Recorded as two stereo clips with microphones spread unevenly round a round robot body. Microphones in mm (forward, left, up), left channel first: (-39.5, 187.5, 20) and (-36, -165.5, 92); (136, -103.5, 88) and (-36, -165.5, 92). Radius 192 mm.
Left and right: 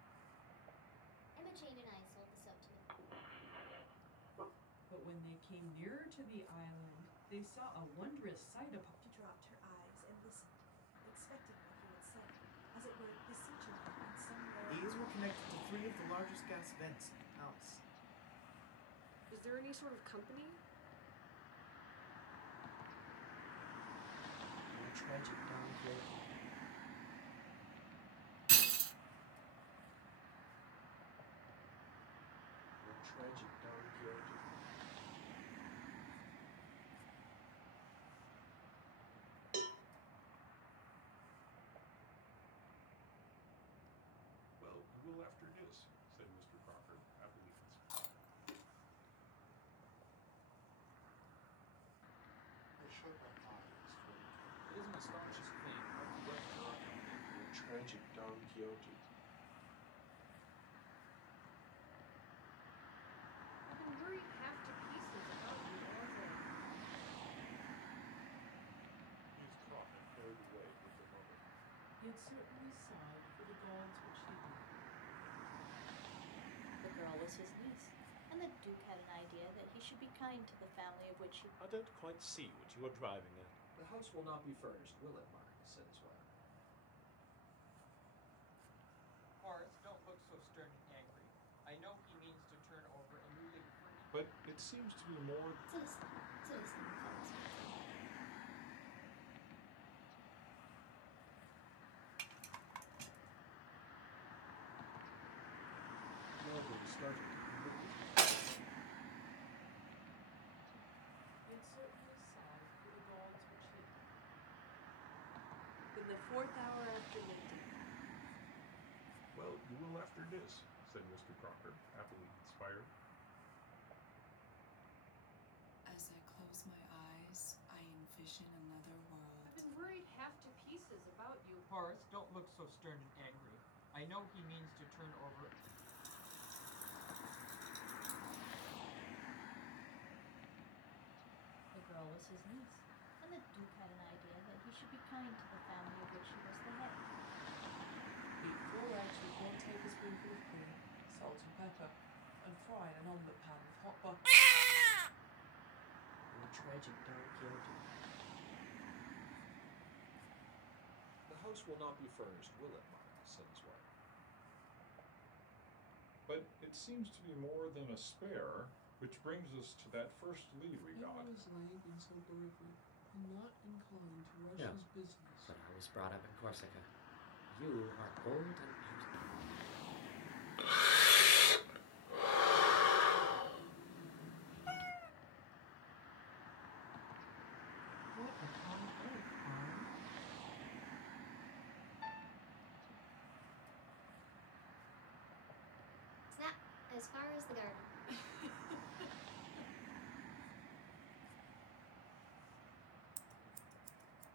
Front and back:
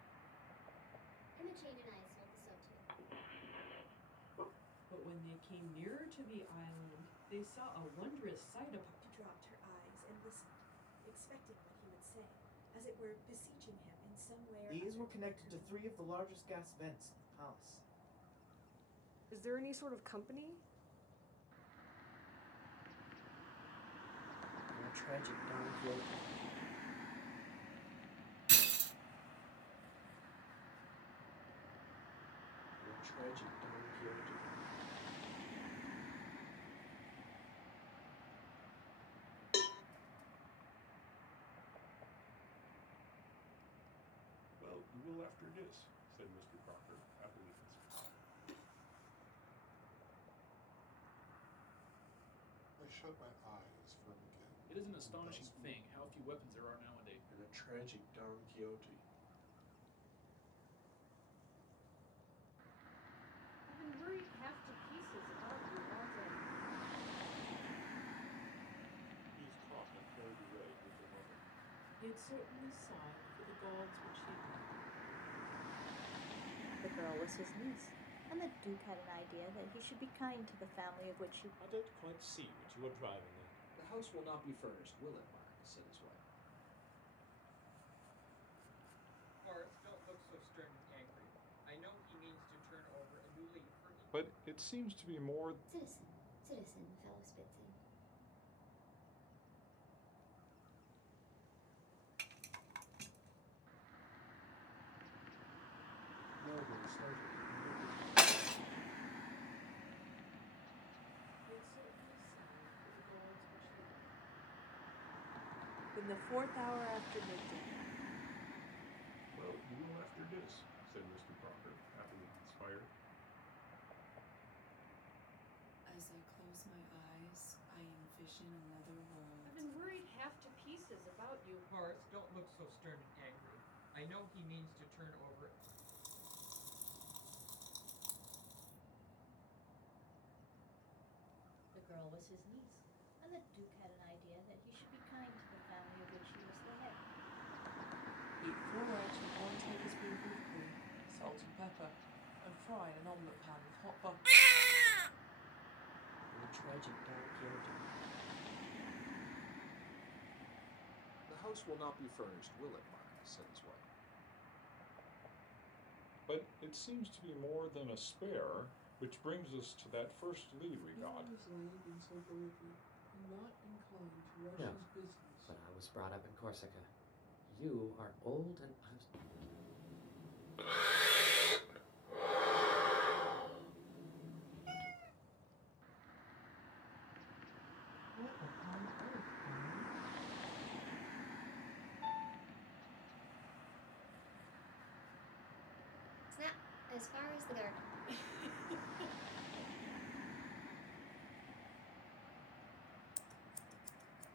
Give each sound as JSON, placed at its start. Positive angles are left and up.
{"t": 1.4, "sound": "a woman speaking", "azimuth_deg": 160, "distance_m": 2.5}
{"t": 2.9, "sound": "a cough", "azimuth_deg": -10, "distance_m": 2.0}
{"t": 4.9, "sound": "a woman speaking", "azimuth_deg": 45, "distance_m": 1.6}
{"t": 9.0, "sound": "a woman speaking", "azimuth_deg": -150, "distance_m": 1.8}
{"t": 14.7, "sound": "a man speaking", "azimuth_deg": 130, "distance_m": 2.0}
{"t": 19.3, "sound": "a woman speaking", "azimuth_deg": -100, "distance_m": 0.9}
{"t": 24.7, "sound": "a man speaking", "azimuth_deg": -85, "distance_m": 1.4}
{"t": 28.5, "sound": "breaking glass", "azimuth_deg": -140, "distance_m": 0.6}
{"t": 32.8, "sound": "a man speaking", "azimuth_deg": -5, "distance_m": 1.4}
{"t": 39.5, "sound": "a cowbell", "azimuth_deg": -20, "distance_m": 0.6}
{"t": 44.6, "sound": "a man speaking", "azimuth_deg": -120, "distance_m": 2.5}
{"t": 47.9, "sound": "chewing", "azimuth_deg": 85, "distance_m": 1.2}
{"t": 52.8, "sound": "a man speaking", "azimuth_deg": -90, "distance_m": 3.0}
{"t": 54.7, "sound": "a man speaking", "azimuth_deg": -5, "distance_m": 1.5}
{"t": 57.3, "sound": "a man speaking", "azimuth_deg": 175, "distance_m": 2.5}
{"t": 63.7, "sound": "a woman speaking", "azimuth_deg": 125, "distance_m": 1.4}
{"t": 69.4, "sound": "a man speaking", "azimuth_deg": -155, "distance_m": 1.0}
{"t": 72.0, "sound": "a woman speaking", "azimuth_deg": -30, "distance_m": 2.5}
{"t": 76.8, "sound": "a woman speaking", "azimuth_deg": -90, "distance_m": 1.1}
{"t": 81.6, "sound": "a man speaking", "azimuth_deg": 165, "distance_m": 1.1}
{"t": 83.8, "sound": "a man speaking", "azimuth_deg": -15, "distance_m": 1.9}
{"t": 89.4, "sound": "a woman speaking", "azimuth_deg": 175, "distance_m": 3.0}
{"t": 94.1, "sound": "a man speaking", "azimuth_deg": -80, "distance_m": 1.0}
{"t": 95.7, "sound": "a woman speaking", "azimuth_deg": 170, "distance_m": 3.0}
{"t": 102.2, "sound": "a rattle", "azimuth_deg": -125, "distance_m": 0.8}
{"t": 106.4, "sound": "a man speaking", "azimuth_deg": 145, "distance_m": 2.0}
{"t": 108.2, "sound": "breaking glass", "azimuth_deg": -75, "distance_m": 1.2}
{"t": 111.5, "sound": "a woman speaking", "azimuth_deg": 165, "distance_m": 2.5}
{"t": 116.0, "sound": "a woman speaking", "azimuth_deg": -95, "distance_m": 0.9}
{"t": 119.3, "sound": "a man speaking", "azimuth_deg": 155, "distance_m": 1.5}
{"t": 125.8, "sound": "a woman speaking", "azimuth_deg": 115, "distance_m": 2.0}
{"t": 129.4, "sound": "a woman speaking", "azimuth_deg": -125, "distance_m": 1.7}
{"t": 131.7, "sound": "a woman speaking", "azimuth_deg": 170, "distance_m": 3.5}
{"t": 135.6, "sound": "a pop", "azimuth_deg": -85, "distance_m": 3.0}
{"t": 141.7, "sound": "a woman speaking", "azimuth_deg": 160, "distance_m": 3.0}
{"t": 148.4, "sound": "a woman speaking", "azimuth_deg": -100, "distance_m": 2.5}
{"t": 154.2, "sound": "a baby crying", "azimuth_deg": -130, "distance_m": 0.7}
{"t": 156.3, "sound": "a man speaking", "azimuth_deg": -140, "distance_m": 1.0}
{"t": 161.3, "sound": "a man speaking", "azimuth_deg": -15, "distance_m": 1.0}
{"t": 166.3, "sound": "a man speaking", "azimuth_deg": -25, "distance_m": 1.6}
{"t": 170.9, "sound": "a woman speaking", "azimuth_deg": 120, "distance_m": 2.0}
{"t": 174.6, "sound": "a man speaking", "azimuth_deg": 80, "distance_m": 1.1}
{"t": 179.1, "sound": "breathing", "azimuth_deg": 100, "distance_m": 0.8}
{"t": 184.7, "sound": "a cat meowing", "azimuth_deg": 165, "distance_m": 0.9}
{"t": 188.2, "sound": "a woman speaking", "azimuth_deg": 115, "distance_m": 2.5}
{"t": 192.0, "sound": "a piano", "azimuth_deg": 120, "distance_m": 2.5}
{"t": 196.3, "sound": "a woman speaking", "azimuth_deg": -125, "distance_m": 2.0}
{"t": 198.1, "sound": "a giggle", "azimuth_deg": -125, "distance_m": 1.2}
{"t": 203.2, "sound": "scissors", "azimuth_deg": -65, "distance_m": 0.6}